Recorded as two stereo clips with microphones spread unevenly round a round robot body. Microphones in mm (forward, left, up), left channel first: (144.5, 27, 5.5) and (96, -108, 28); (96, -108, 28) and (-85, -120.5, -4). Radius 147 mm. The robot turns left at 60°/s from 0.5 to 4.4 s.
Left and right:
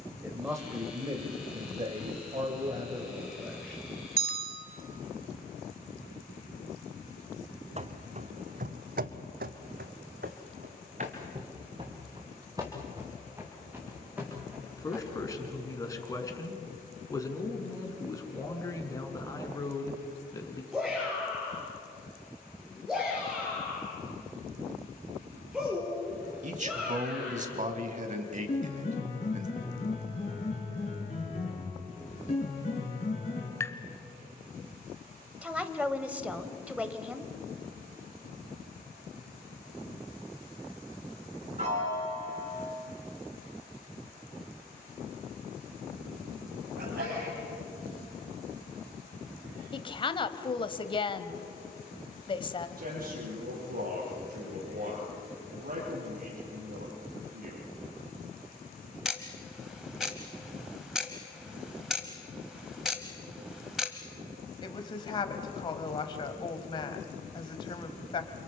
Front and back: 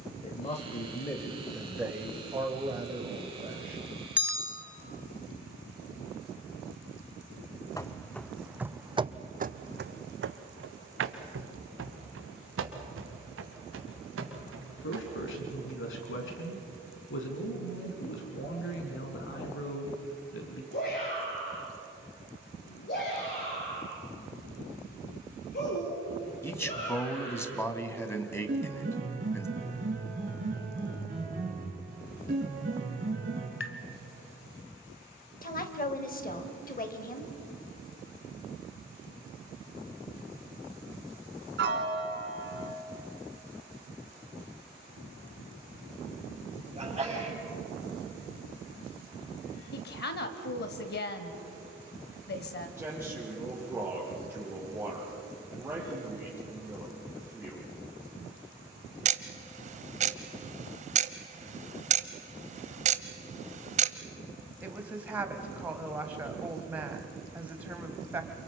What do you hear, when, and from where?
0.2 s a man speaking: 35° right, 1.7 m; by 3.8 s 125° left, 1.7 m
4.2 s a bell: 95° right, 1.0 m; by 4.7 s 110° right, 1.0 m
7.8 s running footsteps: 70° right, 1.4 m; by 15.7 s 165° left, 5 m
14.7 s a man speaking: 5° left, 4 m
20.7 s a shout: 20° right, 5.5 m
26.4 s a man speaking: 80° right, 2.5 m
28.5 s a piano: 130° left, 3 m
33.6 s tapping: straight ahead, 1.5 m
35.4 s a woman speaking: 20° right, 1.9 m
41.6 s a piano: 175° right, 3 m
46.8 s a sneeze: 125° right, 8.5 m
49.7 s a woman speaking: 35° left, 1.3 m
52.8 s a man speaking: 100° right, 9 m
59.0 s ticking: 155° left, 0.7 m
64.6 s a woman speaking: 115° left, 1.4 m